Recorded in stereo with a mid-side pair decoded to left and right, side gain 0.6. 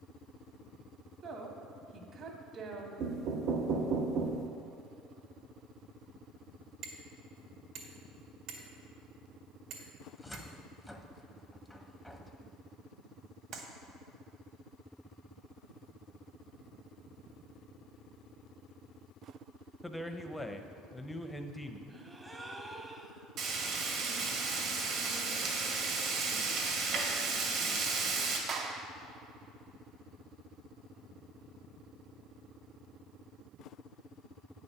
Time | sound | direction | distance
1.2 | a woman speaking | 55° right | 2.0 m
3.0 | knocking | 60° right | 1.1 m
6.8 | hammering | 60° right | 1.9 m
10.1 | a cupboard door | 5° left | 0.9 m
13.5 | a clap | 50° right | 1.7 m
19.8 | a man speaking | 10° left | 0.9 m
21.9 | a gasp | 15° right | 1.0 m
23.4 | frying | 60° right | 2 m
28.5 | a clap | 50° right | 1.0 m